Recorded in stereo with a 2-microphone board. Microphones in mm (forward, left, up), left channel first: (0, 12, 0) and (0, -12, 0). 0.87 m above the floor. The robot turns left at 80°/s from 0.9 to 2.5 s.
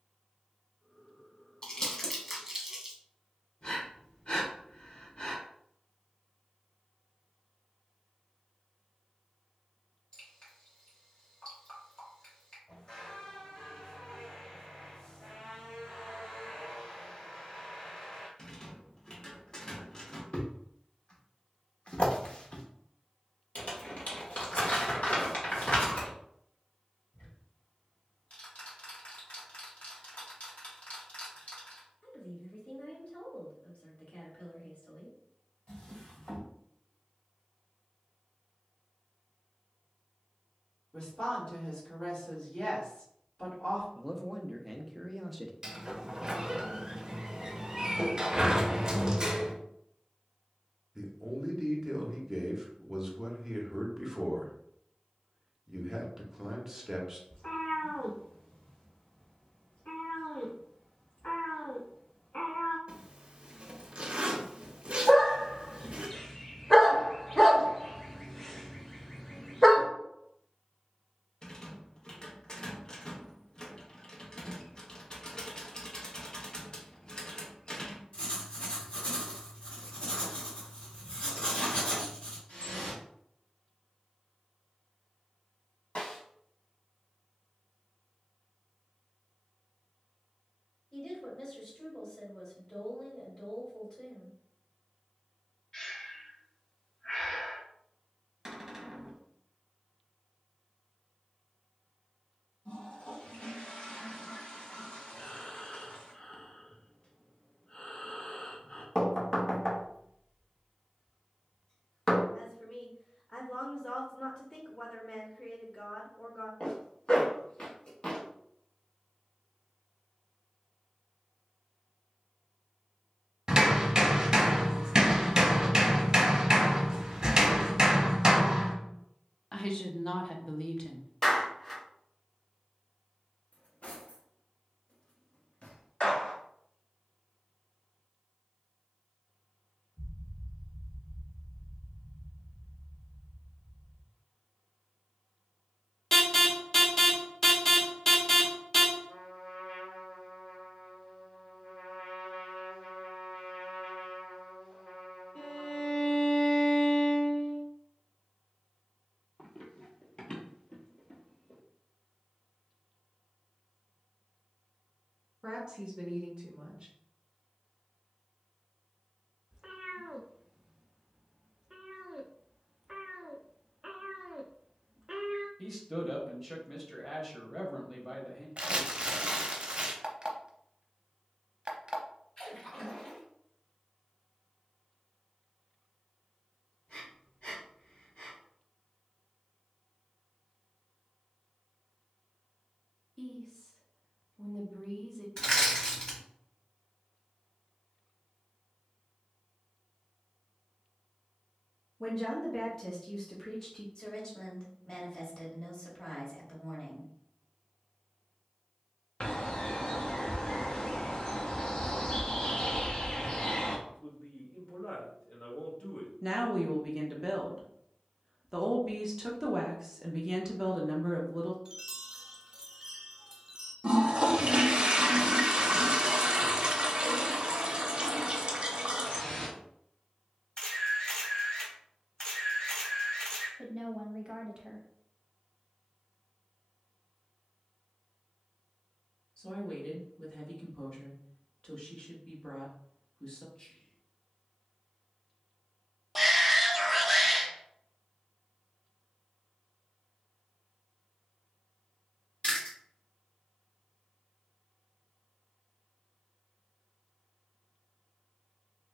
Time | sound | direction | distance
1.6 | crumpling | 45° left (ahead or behind) | 1.0 m
3.6 | breathing | 45° left (ahead or behind) | 1.1 m
10.1 | dripping | 40° left (ahead or behind) | 1.5 m
12.7 | a squeak | 35° left (ahead or behind) | 1.6 m
18.4 | a rattle | 30° left (ahead or behind) | 0.8 m
20.3 | a thud | 50° left (ahead or behind) | 0.7 m
23.6 | crumpling | 75° left (ahead or behind) | 1.2 m
27.1 | ticking | 75° left (ahead or behind) | 1.5 m
32.0 | a woman speaking | 70° left (ahead or behind) | 1.4 m
35.7 | a drawer | 55° left (ahead or behind) | 1.4 m
40.9 | a woman speaking | 55° left (ahead or behind) | 1.7 m
44.0 | a man speaking | centre (ahead or behind) | 0.5 m
45.6 | a sliding door | 30° right (ahead or behind) | 0.5 m
51.0 | a man speaking | 10° right (ahead or behind) | 0.8 m
57.3 | a cat meowing | 65° left (ahead or behind) | 1.4 m
62.9 | a zipper | 50° right (ahead or behind) | 0.7 m
65.1 | a dog barking | 10° left (ahead or behind) | 0.7 m
71.4 | a rattle | 35° left (ahead or behind) | 0.6 m
78.1 | writing | 55° left (ahead or behind) | 1.3 m
82.5 | dripping | 65° left (ahead or behind) | 1.5 m
86.0 | a snare drum | 80° left | 1.7 m
90.9 | a woman speaking | 30° left (ahead or behind) | 1.8 m
95.7 | breathing | 30° left (ahead or behind) | 0.8 m
98.5 | a cupboard door | 15° right (ahead or behind) | 0.9 m
102.7 | a toilet flushing | 60° left (ahead or behind) | 0.9 m
105.1 | breathing | 40° left (ahead or behind) | 0.6 m
109.0 | knocking | 25° left (ahead or behind) | 0.7 m
112.3 | a woman speaking | 50° left (ahead or behind) | 1.6 m
116.6 | a zipper | 45° left (ahead or behind) | 1.0 m
123.5 | hammering | 35° right (ahead or behind) | 0.8 m
129.5 | a woman speaking | 35° left (ahead or behind) | 0.6 m
131.2 | a clap | 20° left (ahead or behind) | 1.5 m
133.5 | cutlery clinking | 65° left (ahead or behind) | 0.7 m
136.0 | a gunshot | 55° left (ahead or behind) | 1.9 m
140.0 | an explosion | 50° left (ahead or behind) | 1.5 m
146.1 | an alarm | 20° left (ahead or behind) | 1.6 m
149.1 | a trumpet | 30° left (ahead or behind) | 1.6 m
155.3 | a violin | 80° left | 1.5 m
159.4 | running footsteps | 35° left (ahead or behind) | 1.3 m
165.4 | a woman speaking | 25° right (ahead or behind) | 0.7 m
169.5 | a cat meowing | 25° right (ahead or behind) | 0.5 m
175.6 | a man speaking | 5° left (ahead or behind) | 1.1 m
178.6 | crumpling | 55° right (ahead or behind) | 0.6 m
180.0 | an alarm clock | 35° right (ahead or behind) | 0.6 m
182.4 | a splash | 35° left (ahead or behind) | 1.3 m
186.9 | breathing | 55° left (ahead or behind) | 1.7 m
193.2 | a woman speaking | 10° left (ahead or behind) | 0.9 m
195.4 | crushing | 35° left (ahead or behind) | 1.7 m
202.0 | a woman speaking | 20° left (ahead or behind) | 0.8 m
203.9 | a woman speaking | 35° left (ahead or behind) | 1.4 m
209.2 | a bird | 50° left (ahead or behind) | 0.6 m
213.9 | a man speaking | 55° left (ahead or behind) | 1.1 m
216.2 | a woman speaking | 15° right (ahead or behind) | 0.6 m
221.7 | a chime | 25° right (ahead or behind) | 0.8 m
223.8 | a toilet flushing | 50° right (ahead or behind) | 0.6 m
229.0 | dripping | 65° left (ahead or behind) | 1.7 m
230.6 | a camera shutter | 35° left (ahead or behind) | 1.6 m
233.6 | a woman speaking | 30° right (ahead or behind) | 0.8 m
239.4 | a woman speaking | 40° left (ahead or behind) | 1.2 m
243.6 | whispering | 35° left (ahead or behind) | 0.8 m
246.2 | a shout | centre (ahead or behind) | 0.6 m
252.4 | chewing | 55° left (ahead or behind) | 1.9 m